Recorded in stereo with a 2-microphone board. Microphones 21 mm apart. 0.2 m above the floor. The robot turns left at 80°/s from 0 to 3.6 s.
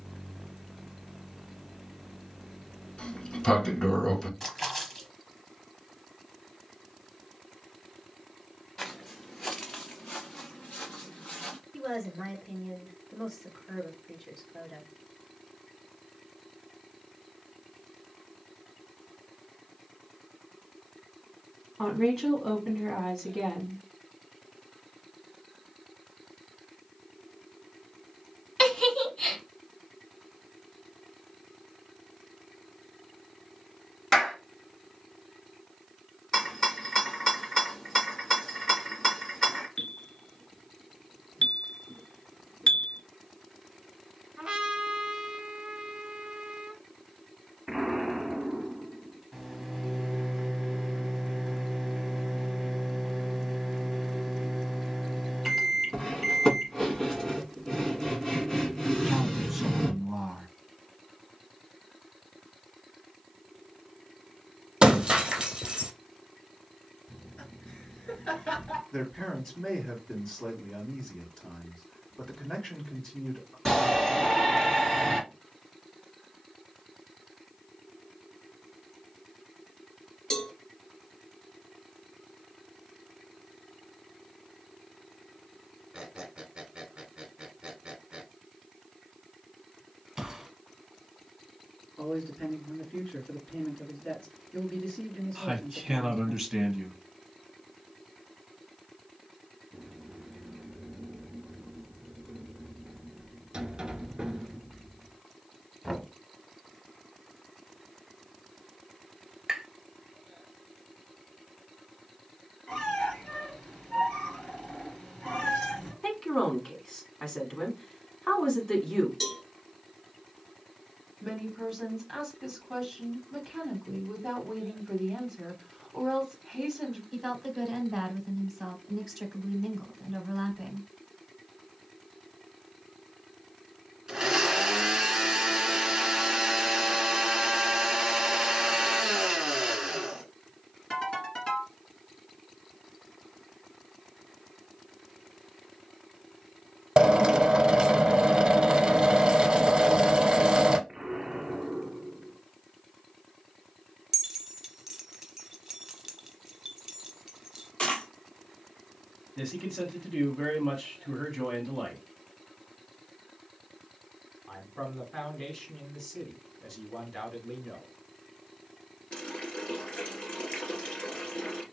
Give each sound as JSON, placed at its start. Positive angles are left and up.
{"t": 3.0, "sound": "a sliding door", "azimuth_deg": 90, "distance_m": 0.9}
{"t": 4.4, "sound": "a splash", "side_deg": 20, "distance_m": 0.9}
{"t": 8.8, "sound": "footsteps", "side_deg": 30, "distance_m": 1.2}
{"t": 11.7, "sound": "a woman speaking", "side_deg": 25, "distance_m": 1.3}
{"t": 21.8, "sound": "a woman speaking", "side_deg": 15, "distance_m": 1.2}
{"t": 28.6, "sound": "a giggle", "side_deg": 40, "distance_m": 1.0}
{"t": 34.1, "sound": "a clap", "side_deg": 10, "distance_m": 2.0}
{"t": 36.3, "sound": "a rattle", "side_deg": 25, "distance_m": 2.0}
{"t": 39.8, "sound": "a bell", "side_deg": 40, "distance_m": 0.6}
{"t": 44.4, "sound": "a trumpet", "side_deg": -45, "distance_m": 1.1}
{"t": 47.7, "sound": "an explosion", "side_deg": -20, "distance_m": 1.7}
{"t": 49.3, "sound": "a microwave", "side_deg": 0, "distance_m": 0.8}
{"t": 55.9, "sound": "cutlery clinking", "side_deg": 30, "distance_m": 1.4}
{"t": 58.9, "sound": "a man speaking", "side_deg": 5, "distance_m": 1.3}
{"t": 64.8, "sound": "breaking glass", "side_deg": -40, "distance_m": 1.1}
{"t": 67.1, "sound": "laughter", "side_deg": 60, "distance_m": 2.5}
{"t": 68.9, "sound": "a man speaking", "side_deg": 35, "distance_m": 1.9}
{"t": 73.7, "sound": "a shout", "side_deg": 30, "distance_m": 2.5}
{"t": 80.3, "sound": "a cowbell", "side_deg": 35, "distance_m": 0.5}
{"t": 85.9, "sound": "a squeak", "side_deg": -40, "distance_m": 1.1}
{"t": 90.2, "sound": "a gunshot", "side_deg": -20, "distance_m": 1.0}
{"t": 92.0, "sound": "a man speaking", "side_deg": 60, "distance_m": 2.5}
{"t": 95.3, "sound": "a man speaking", "side_deg": -20, "distance_m": 1.3}
{"t": 99.7, "sound": "a sliding door", "side_deg": -45, "distance_m": 0.7}
{"t": 105.8, "sound": "knocking", "side_deg": 5, "distance_m": 0.7}
{"t": 109.5, "sound": "tapping", "side_deg": -30, "distance_m": 0.9}
{"t": 112.7, "sound": "a squeak", "side_deg": 70, "distance_m": 2.5}
{"t": 116.0, "sound": "a woman speaking", "side_deg": 40, "distance_m": 1.3}
{"t": 119.2, "sound": "a cowbell", "side_deg": 5, "distance_m": 1.1}
{"t": 121.2, "sound": "a woman speaking", "side_deg": -5, "distance_m": 1.0}
{"t": 127.1, "sound": "a woman speaking", "side_deg": 5, "distance_m": 1.0}
{"t": 134.1, "sound": "a blender", "side_deg": -25, "distance_m": 1.4}
{"t": 140.9, "sound": "a ringtone", "side_deg": 45, "distance_m": 1.8}
{"t": 147.0, "sound": "a drill", "side_deg": -45, "distance_m": 0.6}
{"t": 150.9, "sound": "an explosion", "side_deg": -20, "distance_m": 1.4}
{"t": 154.1, "sound": "keys jangling", "side_deg": -15, "distance_m": 0.8}
{"t": 157.8, "sound": "a dropped coin", "side_deg": 60, "distance_m": 1.1}
{"t": 159.4, "sound": "a man speaking", "side_deg": 20, "distance_m": 1.2}
{"t": 164.5, "sound": "a man speaking", "side_deg": 25, "distance_m": 1.7}
{"t": 169.1, "sound": "a running tap", "side_deg": 65, "distance_m": 1.9}